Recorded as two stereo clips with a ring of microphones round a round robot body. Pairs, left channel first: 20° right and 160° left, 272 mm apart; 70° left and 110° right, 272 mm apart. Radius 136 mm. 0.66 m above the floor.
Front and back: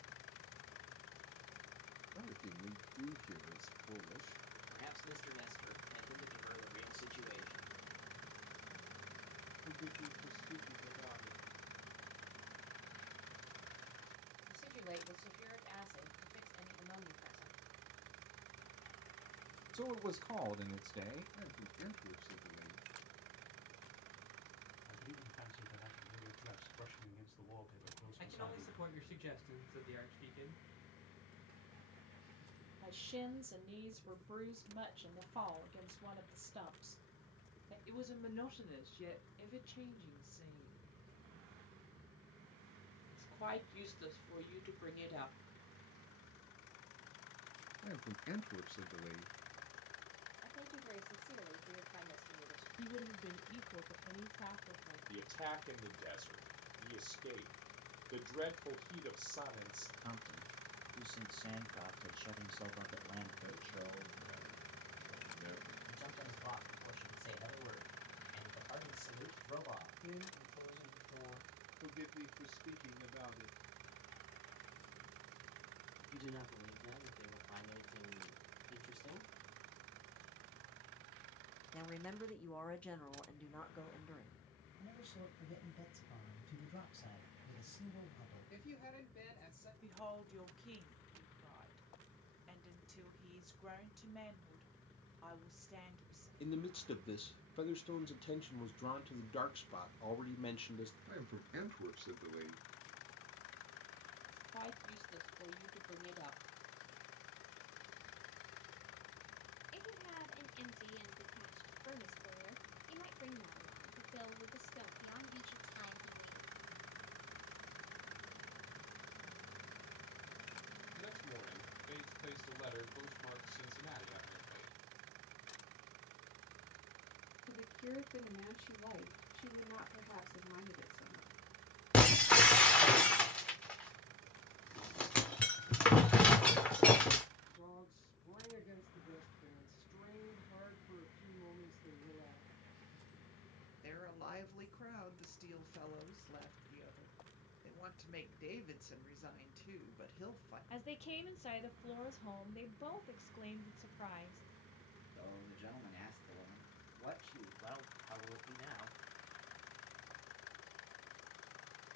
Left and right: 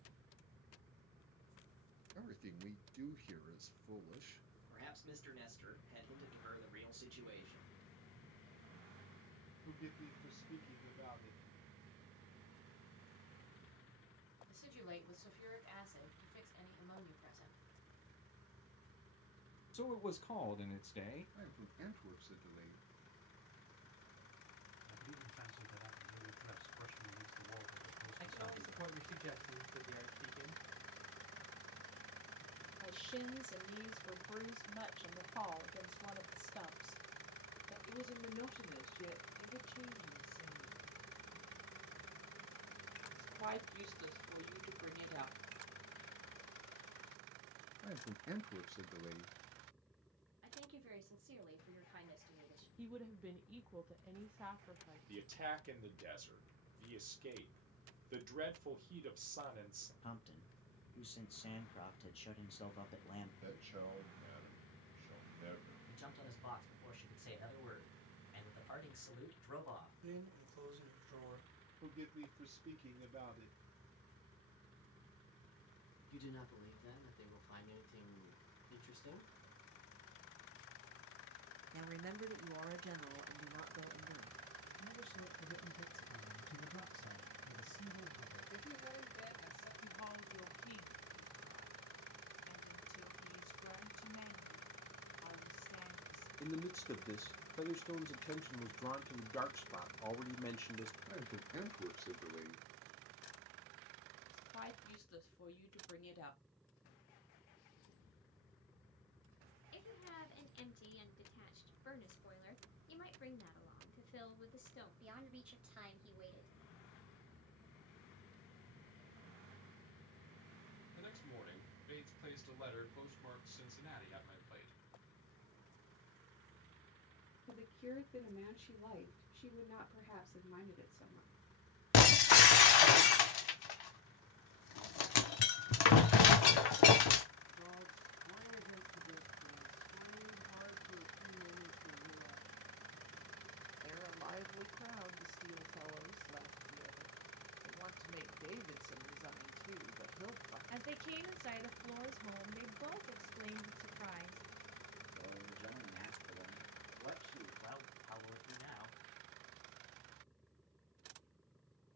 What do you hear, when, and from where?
2.1 s a man speaking: 90° right, 0.5 m
4.7 s a man speaking: 80° right, 1.3 m
9.7 s a man speaking: 45° left, 1.2 m
14.5 s a woman speaking: 70° left, 1.8 m
19.7 s a man speaking: 100° left, 0.6 m
21.3 s a man speaking: 70° right, 1.0 m
24.9 s a man speaking: 40° left, 2 m
28.2 s a man speaking: 55° right, 1.4 m
32.8 s a woman speaking: 165° left, 0.9 m
37.9 s a woman speaking: 25° left, 1.0 m
43.1 s a woman speaking: 65° right, 1.2 m
47.8 s a man speaking: 45° right, 0.6 m
50.4 s a woman speaking: 100° right, 1.3 m
52.8 s a woman speaking: 35° right, 0.5 m
55.1 s a man speaking: 140° right, 1.2 m
60.0 s a man speaking: 105° left, 0.6 m
63.4 s a man speaking: 160° right, 1.4 m
65.9 s a man speaking: 45° left, 2.5 m
70.0 s a drawer: 80° right, 0.6 m
71.8 s a man speaking: 170° right, 0.7 m
76.1 s a man speaking: 70° left, 2.0 m
81.7 s a woman speaking: 105° right, 0.6 m
84.8 s a man speaking: 45° left, 2 m
88.5 s a woman speaking: 25° left, 1.2 m
89.8 s a woman speaking: 70° left, 0.8 m
96.4 s a man speaking: 5° left, 0.6 m
101.1 s a man speaking: 175° left, 0.9 m
104.3 s a woman speaking: 45° left, 0.8 m
109.7 s a woman speaking: 35° left, 0.8 m
115.0 s a woman speaking: 25° right, 1.3 m
121.0 s a man speaking: 40° left, 2.5 m
127.5 s a woman speaking: 15° left, 1.0 m
131.9 s breaking glass: 65° left, 0.6 m
137.5 s a woman speaking: 40° left, 2 m
143.8 s a woman speaking: 45° right, 0.7 m
150.7 s a woman speaking: 80° right, 0.6 m
155.2 s a man speaking: 75° right, 1.6 m
157.6 s a man speaking: 65° left, 1.2 m